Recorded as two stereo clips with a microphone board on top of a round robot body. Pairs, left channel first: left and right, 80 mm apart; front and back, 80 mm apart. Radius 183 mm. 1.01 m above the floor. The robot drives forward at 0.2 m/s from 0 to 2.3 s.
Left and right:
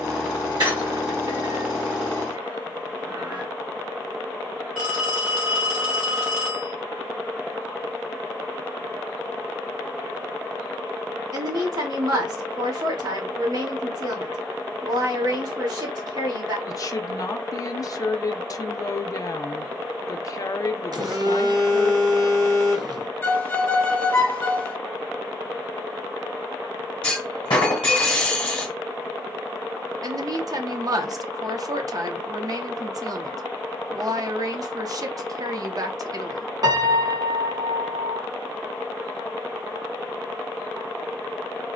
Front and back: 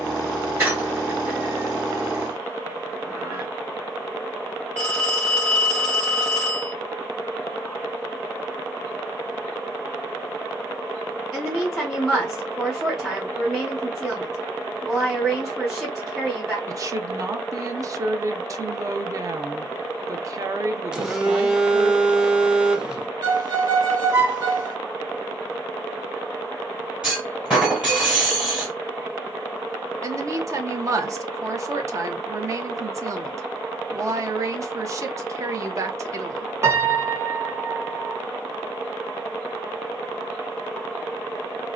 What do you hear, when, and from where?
0.6 s a squeak: 115° right, 1.7 m; by 3.4 s 125° right, 1.9 m
4.8 s a phone ringing: 80° right, 1.3 m
11.3 s a woman speaking: 95° right, 2 m
16.7 s a woman speaking: 135° left, 0.6 m
20.9 s a phone buzzing: 105° right, 0.8 m
23.2 s a violin: 155° left, 1.5 m
27.0 s a clunk: 105° left, 0.9 m
30.0 s a woman speaking: 130° right, 0.6 m
36.6 s a piano: 125° right, 0.8 m